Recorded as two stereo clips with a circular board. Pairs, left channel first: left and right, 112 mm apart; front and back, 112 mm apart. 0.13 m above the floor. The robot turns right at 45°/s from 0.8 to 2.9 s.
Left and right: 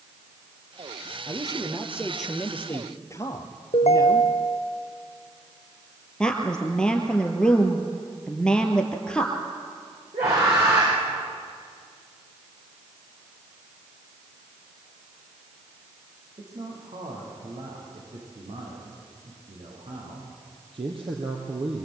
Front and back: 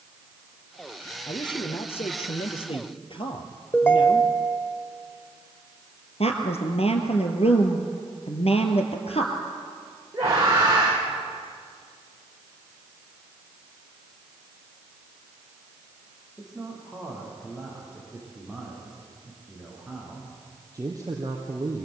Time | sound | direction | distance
1.3 | a man speaking | 45° right | 2.5 m
3.7 | a ringtone | 75° left | 3.5 m
6.2 | a woman speaking | 10° left | 2.5 m
10.1 | a scream | 115° right | 8 m
16.4 | a man speaking | 95° right | 8.5 m
20.7 | a man speaking | 125° right | 3.5 m